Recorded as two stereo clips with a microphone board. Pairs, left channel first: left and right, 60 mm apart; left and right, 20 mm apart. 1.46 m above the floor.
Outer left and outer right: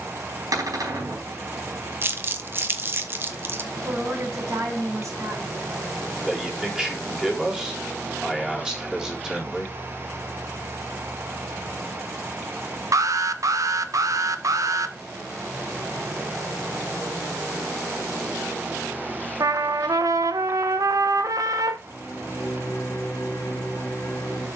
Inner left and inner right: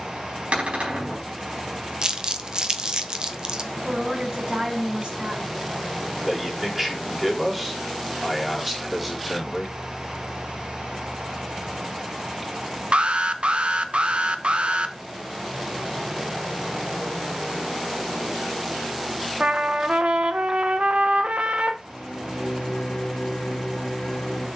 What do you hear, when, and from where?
0.5 s a cupboard door: 75° right (ahead or behind), 4.5 m
2.0 s crumpling: 40° right (ahead or behind), 1.0 m
3.8 s a woman speaking: 60° right (ahead or behind), 5 m
6.2 s a man speaking: 10° right (ahead or behind), 3.5 m
12.9 s an alarm: 60° right (ahead or behind), 0.8 m
19.4 s a trumpet: 70° right (ahead or behind), 0.9 m
21.9 s a microwave: 60° left (ahead or behind), 2 m